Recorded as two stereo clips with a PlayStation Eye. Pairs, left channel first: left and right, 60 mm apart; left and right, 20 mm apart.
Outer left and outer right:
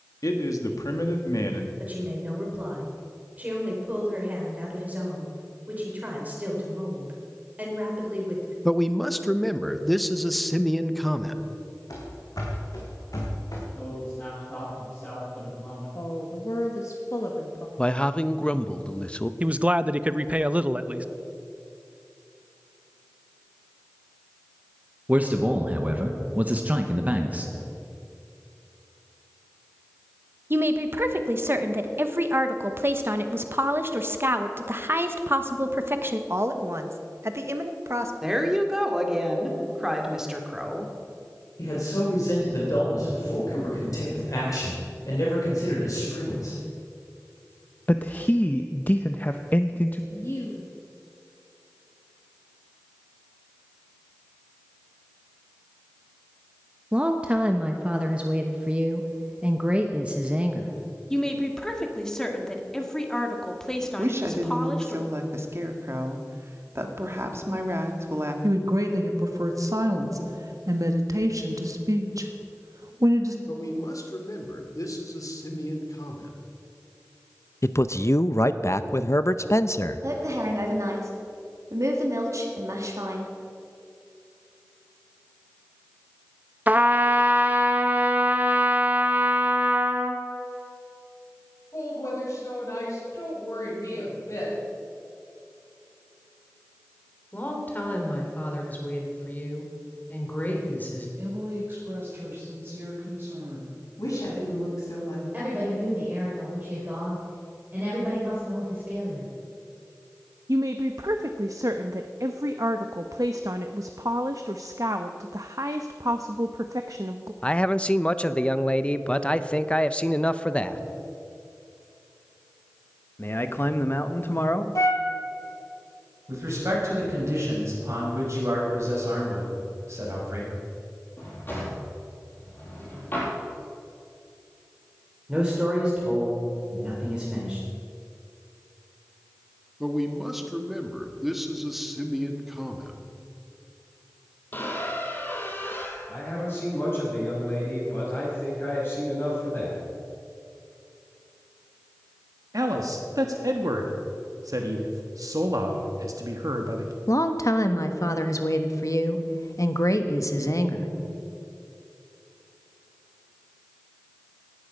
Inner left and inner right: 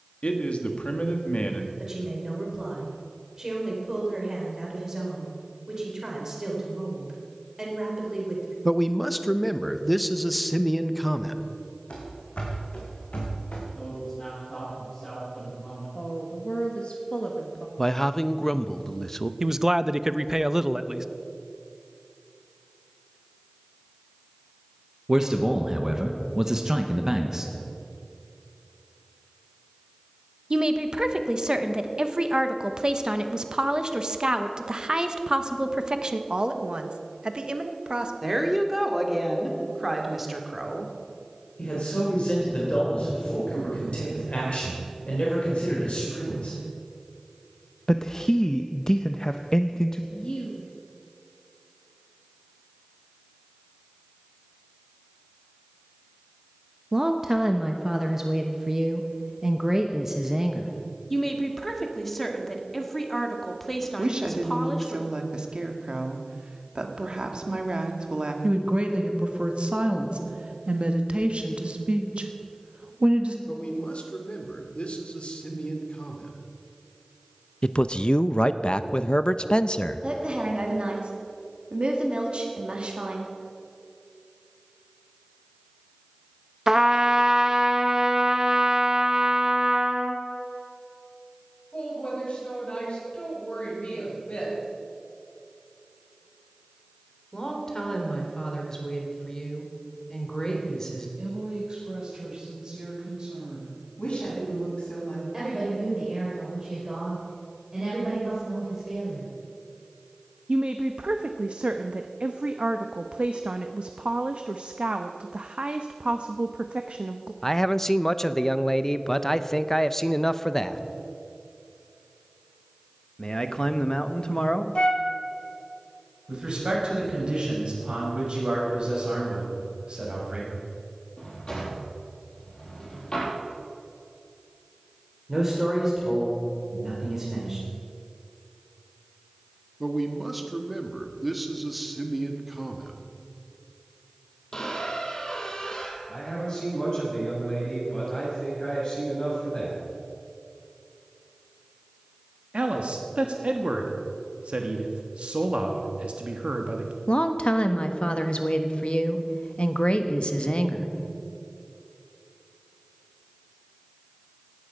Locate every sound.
0.2 s a man speaking: 75° left (ahead or behind), 1.5 m
1.8 s a woman speaking: 25° right (ahead or behind), 4 m
8.7 s a man speaking: centre (ahead or behind), 0.8 m
11.9 s running footsteps: 75° left (ahead or behind), 3.5 m
13.8 s a man speaking: 35° left (ahead or behind), 6 m
15.9 s a woman speaking: 60° left (ahead or behind), 1.6 m
17.8 s a man speaking: 20° left (ahead or behind), 0.6 m
19.4 s a man speaking: 25° right (ahead or behind), 0.6 m
25.1 s a man speaking: 25° right (ahead or behind), 1.0 m
30.5 s a woman speaking: 40° right (ahead or behind), 1.0 m
36.3 s a woman speaking: 50° right (ahead or behind), 1.3 m
38.2 s a woman speaking: 10° right (ahead or behind), 2 m
41.6 s a man speaking: 70° left (ahead or behind), 3.5 m
47.9 s a man speaking: 30° left (ahead or behind), 0.6 m
50.1 s a woman speaking: 50° left (ahead or behind), 1.9 m
56.9 s a woman speaking: 20° right (ahead or behind), 0.9 m
61.1 s a woman speaking: 10° left (ahead or behind), 1.9 m
64.0 s a woman speaking: 50° right (ahead or behind), 1.7 m
68.4 s a woman speaking: 70° right (ahead or behind), 1.3 m
73.5 s a man speaking: 75° left (ahead or behind), 2.5 m
77.6 s a man speaking: 55° left (ahead or behind), 0.5 m
80.0 s a woman speaking: 60° right (ahead or behind), 1.9 m
86.7 s a trumpet: 30° right (ahead or behind), 0.9 m
91.7 s a woman speaking: 65° left (ahead or behind), 6.5 m
97.3 s a woman speaking: 30° left (ahead or behind), 3 m
101.2 s a woman speaking: 40° right (ahead or behind), 5 m
104.0 s a woman speaking: 75° left (ahead or behind), 7 m
105.3 s a woman speaking: 30° right (ahead or behind), 4 m
110.5 s a woman speaking: 65° right (ahead or behind), 0.7 m
117.4 s a man speaking: 20° left (ahead or behind), 0.6 m
123.2 s a man speaking: 40° left (ahead or behind), 0.9 m
124.8 s a flute: 60° left (ahead or behind), 1.4 m
126.3 s a man speaking: 55° right (ahead or behind), 6 m
131.2 s a drawer: 35° left (ahead or behind), 6 m
135.3 s a man speaking: 15° right (ahead or behind), 2.5 m
139.8 s a man speaking: 5° right (ahead or behind), 1.7 m
144.5 s a squeak: 35° left (ahead or behind), 1.8 m
146.1 s a man speaking: 40° left (ahead or behind), 7 m
152.5 s a man speaking: 75° right (ahead or behind), 1.3 m
157.1 s a woman speaking: 65° left (ahead or behind), 1.2 m